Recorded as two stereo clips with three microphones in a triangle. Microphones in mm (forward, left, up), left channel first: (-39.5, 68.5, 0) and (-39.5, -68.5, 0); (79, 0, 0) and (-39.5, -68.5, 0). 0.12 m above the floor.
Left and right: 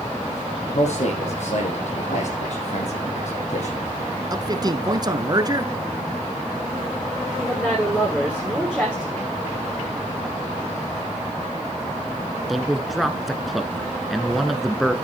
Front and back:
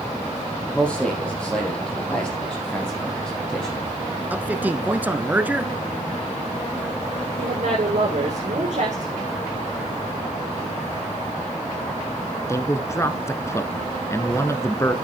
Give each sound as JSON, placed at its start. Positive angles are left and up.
{"t": 0.7, "sound": "a man speaking", "azimuth_deg": 110, "distance_m": 4.0}
{"t": 4.3, "sound": "a man speaking", "azimuth_deg": -85, "distance_m": 1.2}
{"t": 7.4, "sound": "a woman speaking", "azimuth_deg": -175, "distance_m": 6.0}
{"t": 12.5, "sound": "a man speaking", "azimuth_deg": 0, "distance_m": 1.2}